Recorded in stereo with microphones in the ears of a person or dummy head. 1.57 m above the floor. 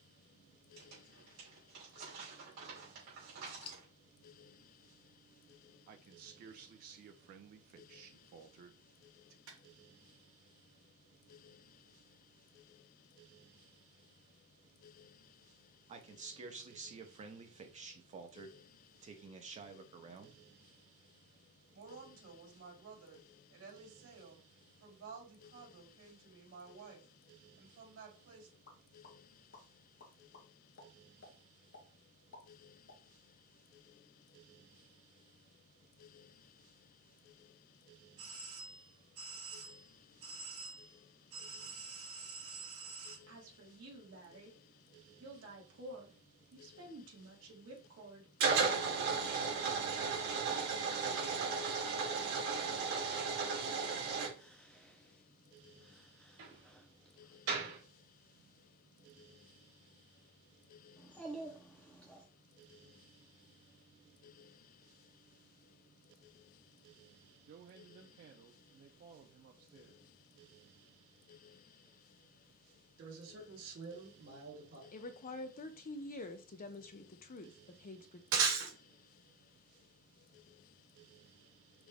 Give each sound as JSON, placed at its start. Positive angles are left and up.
{"t": 0.8, "sound": "crumpling", "side_deg": -65, "distance_m": 3.0}
{"t": 3.5, "sound": "scissors", "side_deg": 40, "distance_m": 1.4}
{"t": 5.9, "sound": "a man speaking", "side_deg": -50, "distance_m": 0.6}
{"t": 9.5, "sound": "a clap", "side_deg": -80, "distance_m": 3.0}
{"t": 15.9, "sound": "a man speaking", "side_deg": -40, "distance_m": 0.8}
{"t": 21.7, "sound": "a woman speaking", "side_deg": -85, "distance_m": 3.5}
{"t": 28.7, "sound": "a pop", "side_deg": 65, "distance_m": 1.1}
{"t": 38.2, "sound": "a doorbell", "side_deg": -60, "distance_m": 2.5}
{"t": 43.3, "sound": "a woman speaking", "side_deg": -85, "distance_m": 1.8}
{"t": 48.4, "sound": "a drill", "side_deg": -75, "distance_m": 3.0}
{"t": 54.4, "sound": "whispering", "side_deg": 0, "distance_m": 0.7}
{"t": 56.4, "sound": "a door slam", "side_deg": -75, "distance_m": 3.0}
{"t": 61.0, "sound": "a child speaking", "side_deg": 5, "distance_m": 0.8}
{"t": 67.5, "sound": "a man speaking", "side_deg": -45, "distance_m": 0.7}
{"t": 73.0, "sound": "a man speaking", "side_deg": -80, "distance_m": 4.0}
{"t": 74.9, "sound": "a woman speaking", "side_deg": 40, "distance_m": 0.5}
{"t": 78.3, "sound": "breaking glass", "side_deg": -65, "distance_m": 2.5}